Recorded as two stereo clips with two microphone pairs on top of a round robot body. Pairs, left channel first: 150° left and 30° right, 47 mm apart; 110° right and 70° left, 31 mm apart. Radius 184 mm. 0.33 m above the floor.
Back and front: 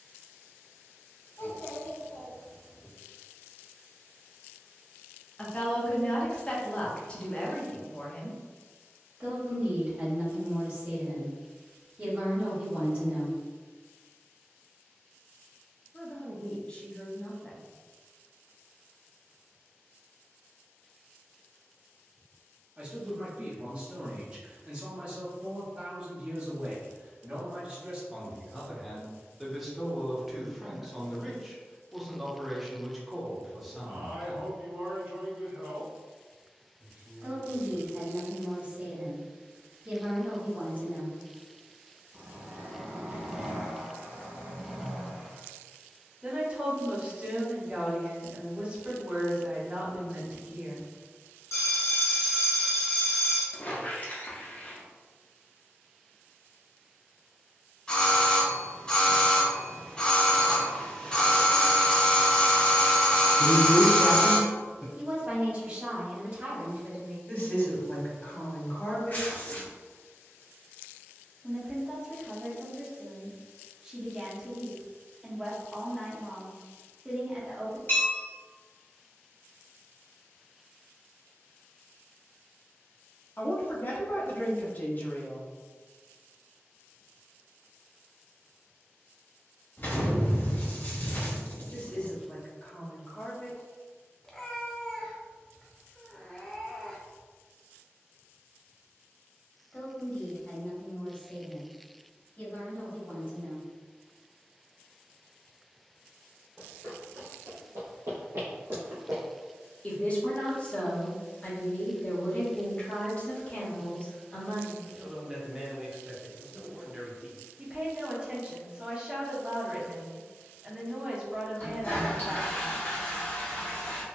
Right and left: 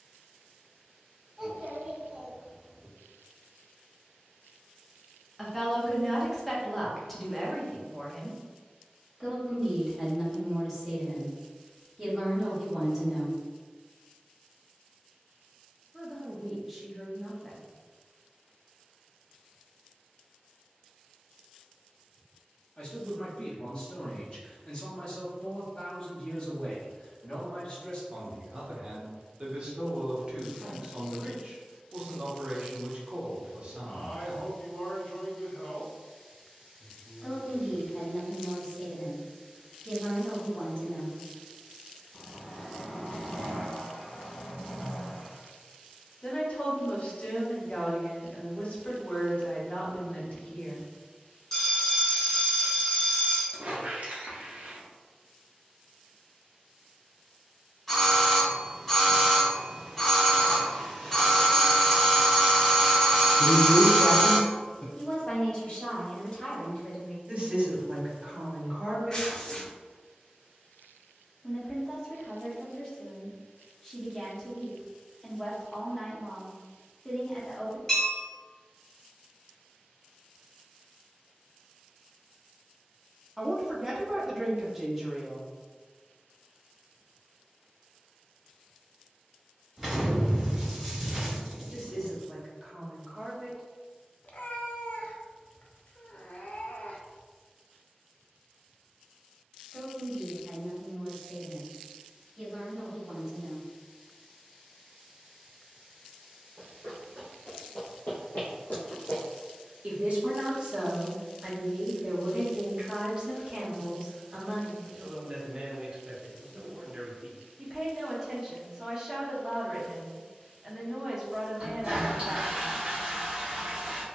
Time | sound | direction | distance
1.4 | a child speaking | 145° left | 1.4 m
5.4 | a woman speaking | 175° right | 1.0 m
9.2 | a woman speaking | 10° right | 1.5 m
15.9 | a woman speaking | 175° left | 1.0 m
22.8 | a man speaking | 70° right | 1.0 m
28.1 | a man speaking | 55° left | 1.1 m
33.8 | a man speaking | 75° right | 1.4 m
37.2 | a woman speaking | 70° right | 1.9 m
42.1 | a zipper | 75° right | 1.4 m
46.2 | a woman speaking | 85° right | 1.2 m
51.5 | a bell | 175° left | 0.5 m
53.5 | a squeak | 110° left | 0.8 m
57.9 | a doorbell | 165° right | 1.3 m
63.4 | a man speaking | 120° right | 1.4 m
65.0 | a woman speaking | 60° right | 1.6 m
67.3 | a woman speaking | 100° left | 1.7 m
69.1 | tearing paper | 165° right | 1.0 m
71.4 | a woman speaking | 90° right | 1.2 m
77.9 | a bell | straight behind | 1.7 m
83.4 | a woman speaking | 160° left | 1.0 m
89.8 | an explosion | 155° left | 1.4 m
91.7 | a woman speaking | 155° right | 1.3 m
94.2 | a cat meowing | 130° right | 0.7 m
99.7 | a woman speaking | 165° left | 1.8 m
106.6 | running footsteps | 45° left | 0.6 m
109.8 | a woman speaking | 110° left | 1.3 m
114.8 | a man speaking | 25° left | 1.0 m
117.6 | a woman speaking | 5° right | 1.2 m
121.6 | a toilet flushing | 120° left | 1.4 m